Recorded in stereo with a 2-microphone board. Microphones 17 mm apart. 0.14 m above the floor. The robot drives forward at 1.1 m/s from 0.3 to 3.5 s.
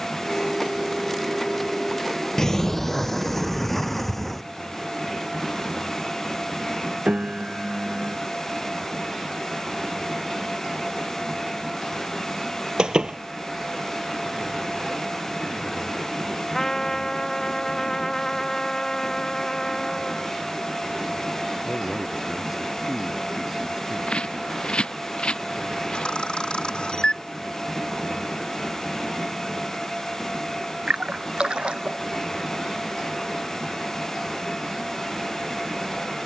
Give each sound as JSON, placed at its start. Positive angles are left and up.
{"t": 2.4, "sound": "a sliding door", "side_deg": 25}
{"t": 7.0, "sound": "a piano", "side_deg": -85}
{"t": 12.8, "sound": "a door slam", "side_deg": -50}
{"t": 16.5, "sound": "a trumpet", "side_deg": 35}
{"t": 21.6, "sound": "a man speaking", "side_deg": -25}
{"t": 24.1, "sound": "a bird", "side_deg": 80}
{"t": 25.9, "sound": "a camera shutter", "side_deg": 65}
{"t": 30.9, "sound": "a splash", "side_deg": -80}